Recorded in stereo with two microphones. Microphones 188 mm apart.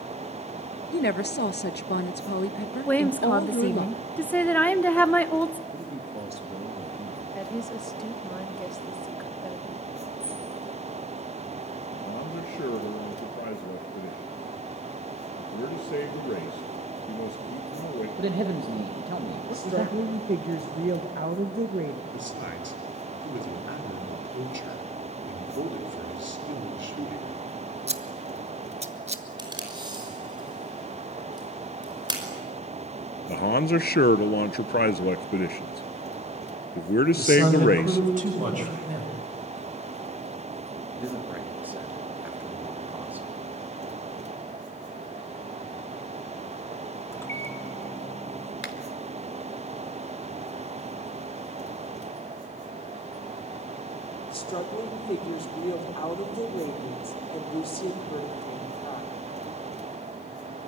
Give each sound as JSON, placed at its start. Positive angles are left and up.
{"t": 0.9, "sound": "a woman speaking", "side_deg": 60, "distance_m": 0.9}
{"t": 2.9, "sound": "a woman speaking", "side_deg": 10, "distance_m": 1.1}
{"t": 5.7, "sound": "a man speaking", "side_deg": -35, "distance_m": 2.5}
{"t": 7.3, "sound": "a woman speaking", "side_deg": 0, "distance_m": 1.6}
{"t": 10.2, "sound": "a bird", "side_deg": -30, "distance_m": 6.5}
{"t": 11.9, "sound": "a man speaking", "side_deg": 65, "distance_m": 1.6}
{"t": 18.2, "sound": "a man speaking", "side_deg": -60, "distance_m": 1.9}
{"t": 19.5, "sound": "a woman speaking", "side_deg": -55, "distance_m": 1.4}
{"t": 22.1, "sound": "a man speaking", "side_deg": -80, "distance_m": 3.0}
{"t": 27.9, "sound": "scissors", "side_deg": -35, "distance_m": 1.4}
{"t": 29.4, "sound": "tape being pulled", "side_deg": -25, "distance_m": 5.5}
{"t": 33.3, "sound": "a man speaking", "side_deg": 55, "distance_m": 0.6}
{"t": 37.2, "sound": "a woman speaking", "side_deg": -45, "distance_m": 7.5}
{"t": 41.0, "sound": "a man speaking", "side_deg": -10, "distance_m": 2.0}
{"t": 47.1, "sound": "a microwave", "side_deg": 15, "distance_m": 2.5}
{"t": 48.6, "sound": "a finger snap", "side_deg": 80, "distance_m": 2.5}
{"t": 54.3, "sound": "a woman speaking", "side_deg": 30, "distance_m": 3.0}